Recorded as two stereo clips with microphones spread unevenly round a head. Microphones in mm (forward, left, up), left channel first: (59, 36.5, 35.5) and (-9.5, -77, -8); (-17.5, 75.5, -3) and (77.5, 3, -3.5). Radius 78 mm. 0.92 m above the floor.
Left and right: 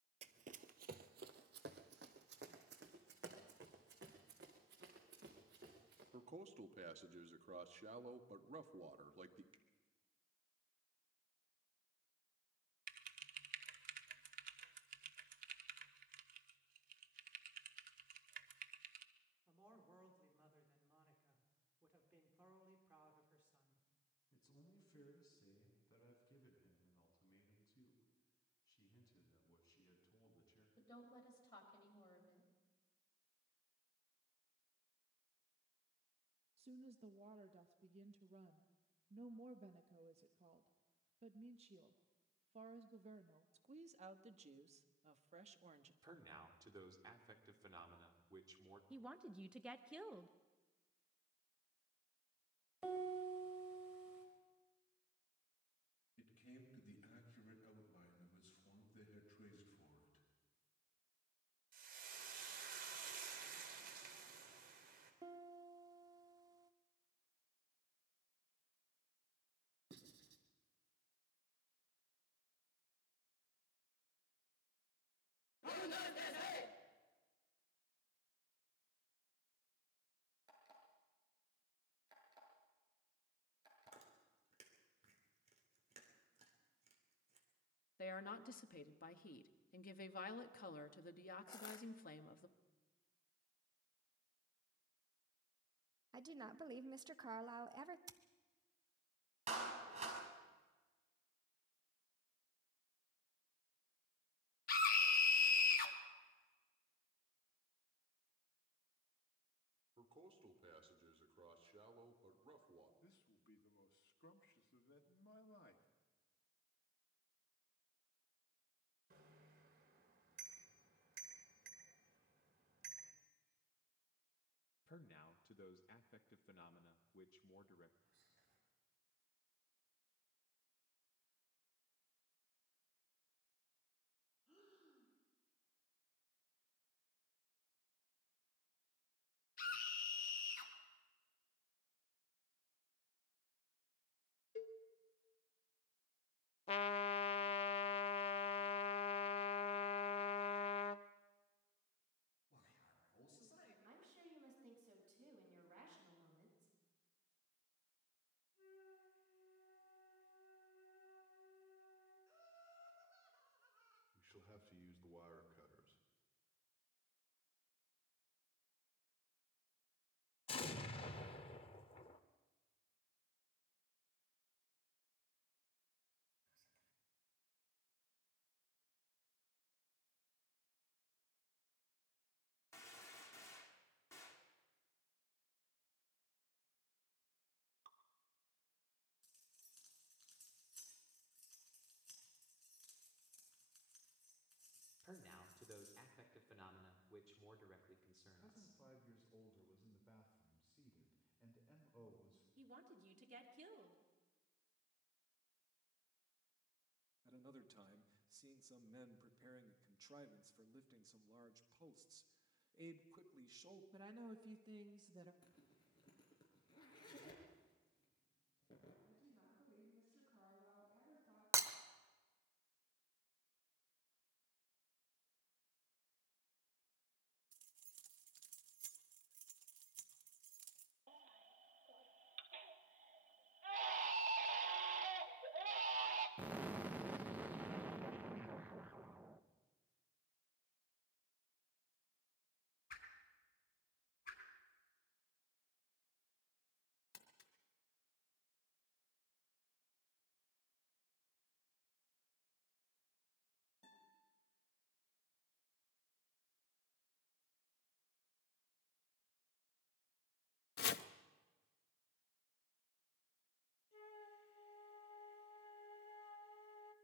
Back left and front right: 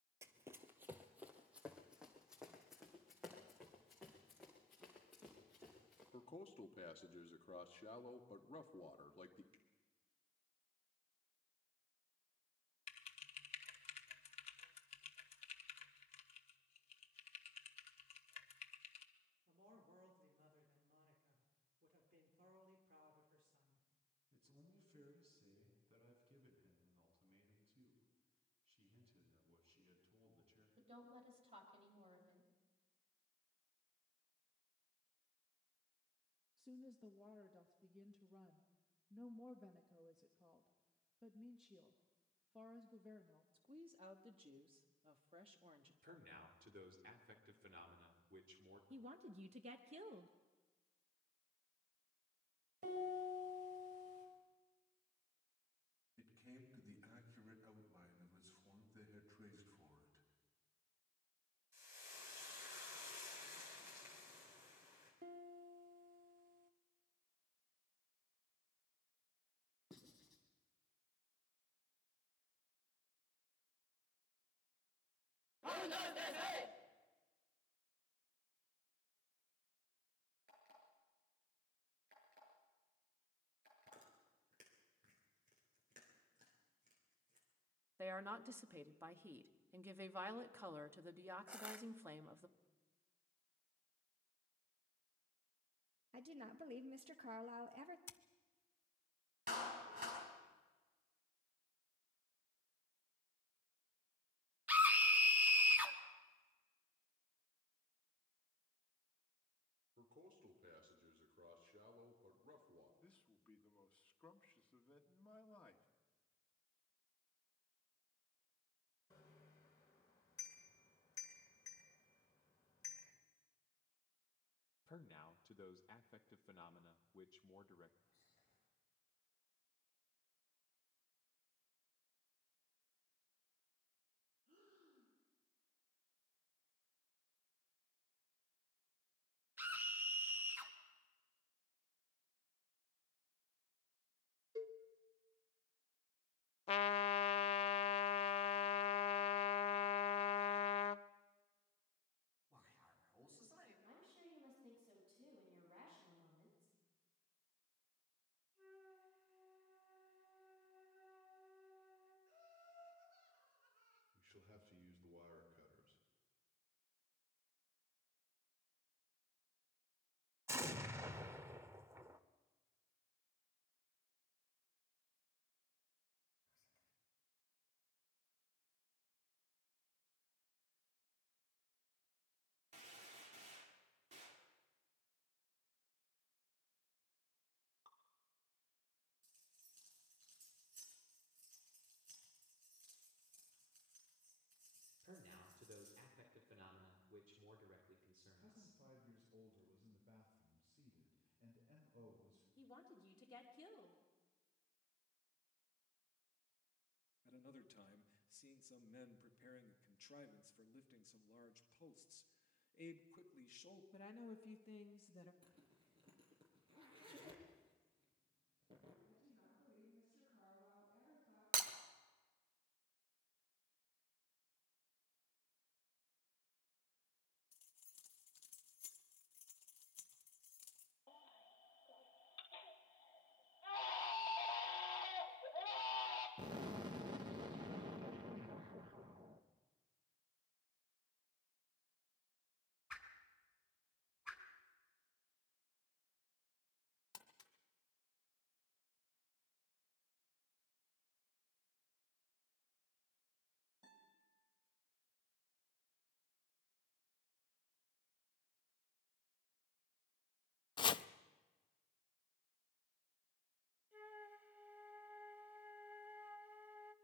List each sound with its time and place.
0.2 s running footsteps: 85° right, 1.0 m; by 6.0 s 130° right, 5.5 m
6.1 s a man speaking: 160° right, 1.1 m
9.5 s a finger snap: 90° right, 1.3 m
12.9 s typing on a keyboard: 165° right, 0.9 m
19.5 s a man speaking: 45° right, 3.5 m
24.3 s a man speaking: straight ahead, 8 m
30.8 s a woman speaking: straight ahead, 6 m
36.6 s a woman speaking: 125° right, 1.0 m
43.5 s a woman speaking: 95° right, 1.3 m
46.0 s a man speaking: 60° right, 2.5 m
48.9 s a woman speaking: 55° right, 0.8 m
52.8 s a piano: 40° right, 5 m
56.2 s a man speaking: 25° left, 6 m
61.7 s frying: 110° right, 3.5 m
65.2 s a piano: 50° right, 0.9 m
69.9 s writing: 125° right, 2.5 m
75.6 s a shout: 40° left, 1.6 m
80.5 s an alarm clock: 60° right, 7.5 m
83.9 s chewing: 85° right, 3 m
88.0 s a woman speaking: 35° left, 1.2 m
91.5 s crushing: 40° left, 0.9 m
96.1 s a woman speaking: 80° right, 0.9 m
98.1 s scissors: 165° left, 0.6 m
99.5 s a clap: 80° right, 5 m
104.7 s a scream: 40° left, 2 m
110.0 s a man speaking: 75° right, 3 m
113.0 s a man speaking: 65° left, 1.5 m
119.1 s a bicycle bell: 150° right, 2.5 m
124.9 s a man speaking: 90° left, 0.8 m
128.0 s whispering: 145° right, 7 m
134.5 s breathing: 35° right, 7 m
139.6 s a scream: 35° left, 1.6 m
144.6 s a cowbell: 20° left, 1.5 m
146.7 s a trumpet: 120° left, 0.6 m
152.5 s a man speaking: 35° left, 6.5 m
153.8 s a woman speaking: 95° right, 6.5 m
158.6 s a flute: 45° left, 6 m
162.3 s laughter: 50° right, 8.5 m
164.1 s a man speaking: 50° right, 3.5 m
170.5 s an explosion: 30° left, 0.9 m
176.5 s whispering: 150° right, 3 m
182.7 s a gunshot: 15° right, 2.5 m
187.8 s dripping: 105° right, 1.5 m
189.2 s keys jangling: 30° right, 6.5 m
195.0 s a man speaking: 35° right, 2.5 m
198.3 s a man speaking: 25° right, 3.5 m
202.6 s a woman speaking: 150° right, 2 m
207.2 s a man speaking: straight behind, 1.3 m
213.9 s a woman speaking: 165° right, 1.4 m
215.4 s a zipper: 5° left, 4.5 m
219.0 s a woman speaking: 80° right, 10 m
221.5 s breaking glass: 45° right, 1.2 m
227.5 s keys jangling: 160° right, 0.8 m
231.1 s a baby crying: 150° right, 1.4 m
236.4 s an explosion: 75° right, 1.0 m
242.9 s a whoosh: 50° left, 4.5 m
247.1 s crumpling: 85° left, 1.9 m
253.8 s a guitar: 15° left, 6 m
260.8 s chopping: 90° left, 0.6 m
263.9 s a flute: 35° left, 1.2 m